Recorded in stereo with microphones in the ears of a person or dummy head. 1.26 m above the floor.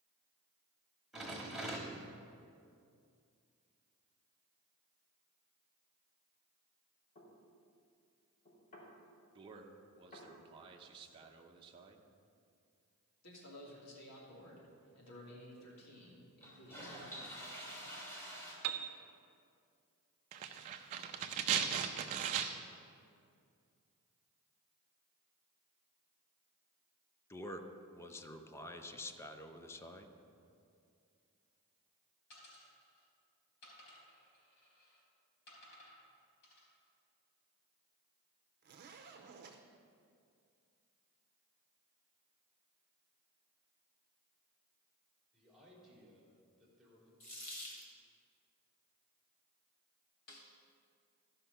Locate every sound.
1.1 s a rattle: centre (ahead or behind), 1.5 m
7.2 s knocking: 50° left (ahead or behind), 2.5 m
9.3 s a man speaking: 25° right (ahead or behind), 0.9 m
13.2 s a man speaking: 85° left, 3 m
16.4 s a toilet flushing: 10° left (ahead or behind), 2.5 m
18.6 s a piano: 80° right, 0.7 m
20.3 s tearing paper: 35° right (ahead or behind), 0.5 m
27.3 s a man speaking: 15° left (ahead or behind), 0.7 m
32.3 s a dropped coin: 60° left (ahead or behind), 4 m
38.6 s a zipper: 45° right (ahead or behind), 0.8 m
45.3 s a man speaking: centre (ahead or behind), 3.5 m
47.2 s a dropped coin: 40° left (ahead or behind), 1.4 m
50.3 s a snare drum: 40° left (ahead or behind), 1.0 m